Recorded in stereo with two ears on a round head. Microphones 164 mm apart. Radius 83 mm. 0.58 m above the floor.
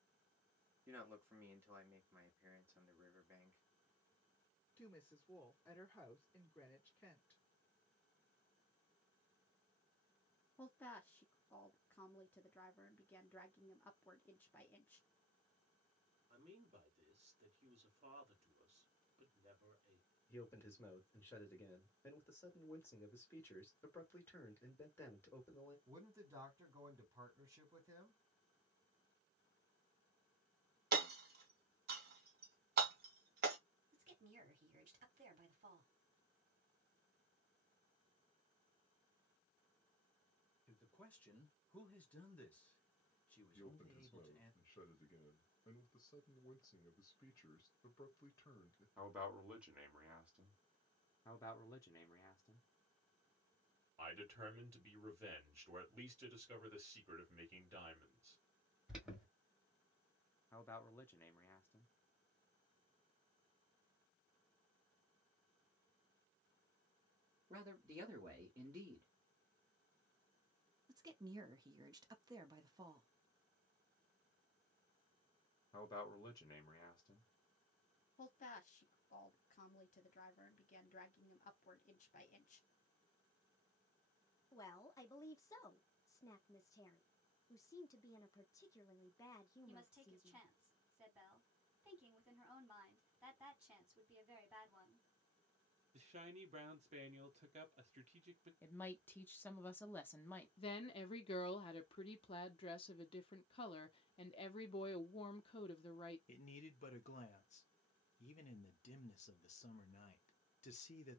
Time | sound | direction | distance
0.9 | a man speaking | 10° right (ahead or behind) | 1.0 m
4.8 | a woman speaking | 5° left (ahead or behind) | 1.5 m
10.6 | a woman speaking | 10° left (ahead or behind) | 0.6 m
16.3 | a man speaking | 35° right (ahead or behind) | 1.4 m
20.3 | a man speaking | 15° left (ahead or behind) | 1.4 m
25.9 | a man speaking | 15° right (ahead or behind) | 1.5 m
30.9 | hammering | 55° right (ahead or behind) | 1.1 m
33.9 | a woman speaking | 45° right (ahead or behind) | 1.7 m
40.7 | a man speaking | 10° left (ahead or behind) | 1.2 m
43.5 | a man speaking | 20° left (ahead or behind) | 1.1 m
49.0 | a man speaking | 5° right (ahead or behind) | 1.4 m
51.2 | a man speaking | 15° left (ahead or behind) | 0.7 m
54.0 | a man speaking | 15° right (ahead or behind) | 1.5 m
58.9 | an alarm | centre (ahead or behind) | 1.7 m
60.5 | a man speaking | 10° left (ahead or behind) | 0.6 m
67.5 | a man speaking | 20° right (ahead or behind) | 1.2 m
70.9 | a woman speaking | 20° right (ahead or behind) | 0.6 m
75.7 | a man speaking | 20° left (ahead or behind) | 1.0 m
78.2 | a woman speaking | 45° left (ahead or behind) | 0.9 m
84.5 | a woman speaking | 20° left (ahead or behind) | 0.7 m
89.7 | a woman speaking | 5° right (ahead or behind) | 1.7 m
95.9 | a man speaking | 35° right (ahead or behind) | 1.0 m
98.6 | a woman speaking | 10° left (ahead or behind) | 0.6 m
100.6 | a woman speaking | 30° left (ahead or behind) | 0.6 m
106.3 | a man speaking | 40° left (ahead or behind) | 0.8 m